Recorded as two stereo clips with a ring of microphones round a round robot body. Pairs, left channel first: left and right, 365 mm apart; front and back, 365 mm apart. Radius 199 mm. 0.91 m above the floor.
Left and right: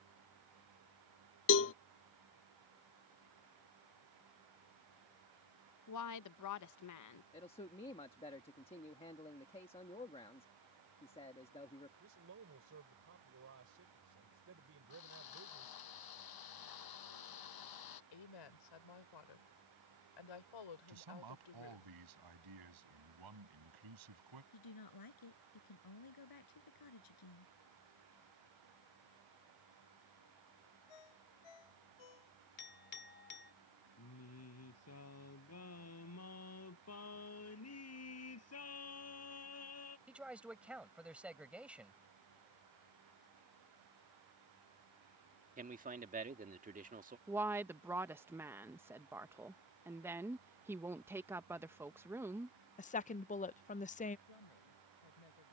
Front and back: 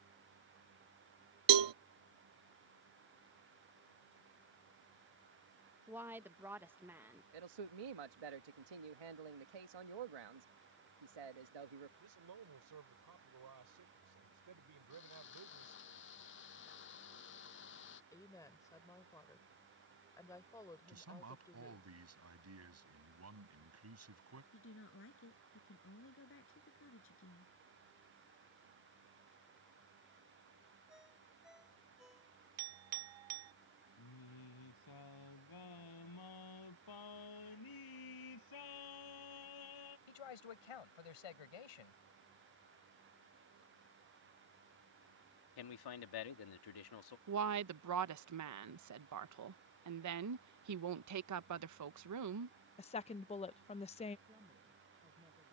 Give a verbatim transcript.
Why the broadest man? It'll suit me much better to continue handling the case on your grounds, he said, as though he were... This alone will serve to popularize sickness, and instead of being driven out of business... Amen, said my father, and I followed him. To sum up all these ideas in one inclusive quip... If you do not like it, you can only go back to the cottage again. Ni sa ga ma pa ni sa. He tries to account for their segregation. Can we find a better than the traditional so- Why the broadest man, said Bartle. And then he won't take up other folks' room. A second bullet from the same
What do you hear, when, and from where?
1.5 s a cowbell: 145° left
5.9 s a woman speaking: 95° left
7.3 s a man speaking: 165° left
12.0 s a man speaking: 150° right
14.9 s sawing: 65° left
18.1 s a woman speaking: 80° left
20.9 s a man speaking: 130° right
24.5 s a woman speaking: 60° left
30.9 s a ringtone: 90° left
32.6 s a clink: 155° left
34.0 s singing: 40° left
40.1 s a man speaking: 5° right
45.6 s a man speaking: 20° right
47.3 s a woman speaking: 170° right
52.8 s a woman speaking: 50° left
54.3 s a woman speaking: 95° left